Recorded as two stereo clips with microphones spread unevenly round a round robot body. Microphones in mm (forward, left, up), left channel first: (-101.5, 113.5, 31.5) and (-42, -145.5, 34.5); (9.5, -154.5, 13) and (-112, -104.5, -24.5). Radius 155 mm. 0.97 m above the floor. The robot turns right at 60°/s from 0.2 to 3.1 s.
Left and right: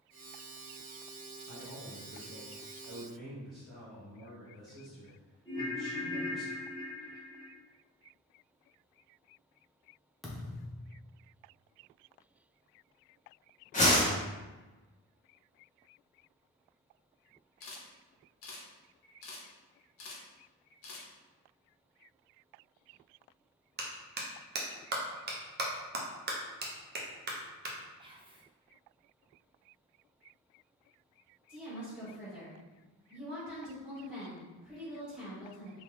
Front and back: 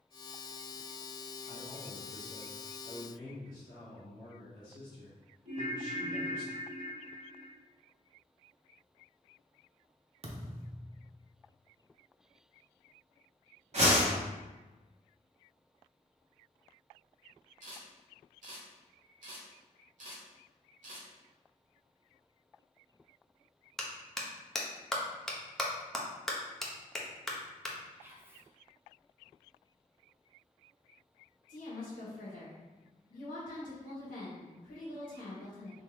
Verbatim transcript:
I always wish that I would gain the style of Margaret, her sister, but she never stopped. Dia must go further. He walked on to Pont-Aven, a pretty little town built in the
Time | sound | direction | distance
1.5 | a man speaking | 85° right | 1.7 m
5.5 | a ringtone | straight behind | 1.7 m
10.2 | a thud | 165° right | 0.6 m
13.7 | a whoosh | 160° left | 1.5 m
17.6 | a camera shutter | 115° left | 0.8 m
23.8 | a clap | 120° right | 0.8 m
28.0 | whispering | 145° right | 0.6 m
31.5 | a woman speaking | 10° left | 1.6 m